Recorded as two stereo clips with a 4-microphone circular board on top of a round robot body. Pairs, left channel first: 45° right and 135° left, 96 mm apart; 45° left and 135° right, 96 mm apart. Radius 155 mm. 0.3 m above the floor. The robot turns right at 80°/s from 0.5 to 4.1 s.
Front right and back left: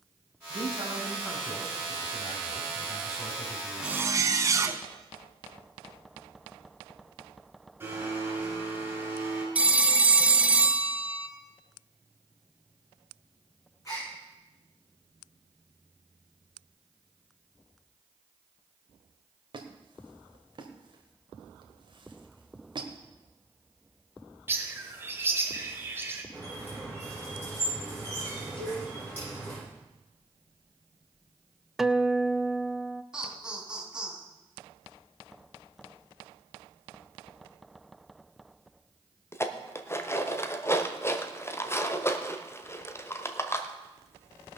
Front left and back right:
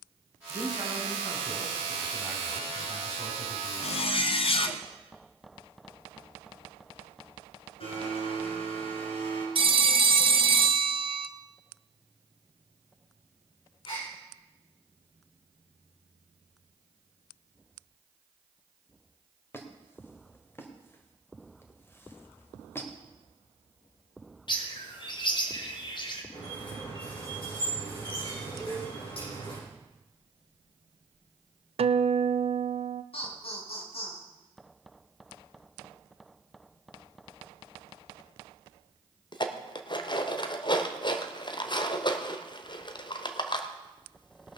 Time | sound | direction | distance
0.5 | a man speaking | 150° left | 3.5 m
3.8 | a zipper | 50° left | 0.6 m
7.8 | a blender | 65° left | 5 m
9.6 | a phone ringing | 150° right | 1.3 m
13.8 | a gasp | 10° left | 7 m
19.5 | a squeak | 110° left | 1.7 m
24.5 | a bird | 70° left | 1.9 m
26.3 | a squeak | 25° left | 9 m
28.6 | a cowbell | 80° right | 4 m
31.8 | a guitar | 140° right | 0.6 m
33.1 | laughter | 50° left | 3.5 m
39.3 | dishes clattering | 15° left | 1.2 m